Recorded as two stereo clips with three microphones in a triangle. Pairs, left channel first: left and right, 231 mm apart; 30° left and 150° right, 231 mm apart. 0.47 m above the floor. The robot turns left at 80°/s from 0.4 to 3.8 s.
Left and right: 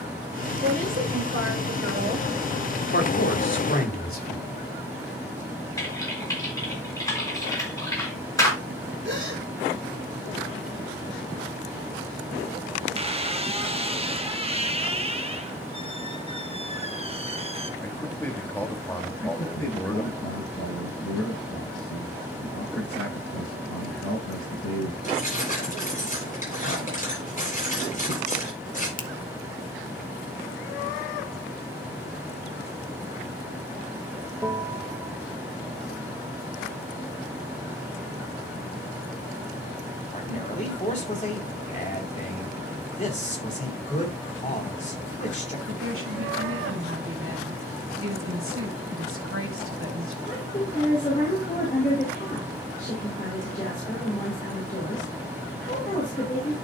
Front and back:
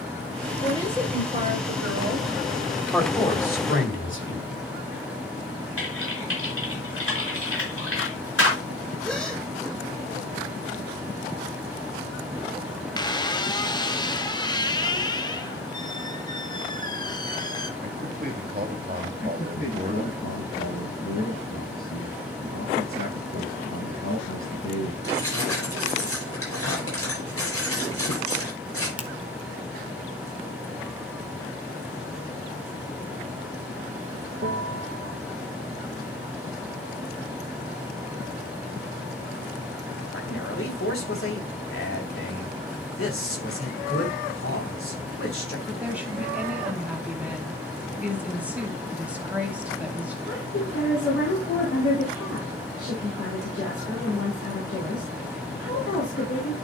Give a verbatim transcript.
What is it, inquired the girl? Parkour, springs. Force was a bad thing. This was a good cause. Which struck me. There should be any unhappy man. He is in a suit disgraced that his I think there is a raincoat under the cap, she confided to Jasper when once out of doors. How else could they be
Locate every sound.
0.6 s a woman speaking: 30° right, 8.5 m; by 2.3 s 160° right, 8.5 m
2.9 s a man speaking: 125° left, 2.5 m; by 4.4 s 50° left, 2.5 m
5.8 s typing on a keyboard: 15° left, 4.5 m
9.0 s a gasp: 60° right, 4 m
13.0 s a squeak: 35° right, 0.6 m
17.8 s a man speaking: 170° left, 1.9 m
19.2 s a man speaking: 80° left, 9 m
25.0 s keys jangling: 35° left, 9 m
29.0 s a finger snap: 130° left, 1.2 m
34.4 s a bell: 175° right, 3 m
40.1 s a man speaking: 35° left, 2.5 m
45.7 s a woman speaking: 65° right, 2.5 m
50.2 s a woman speaking: 35° left, 4 m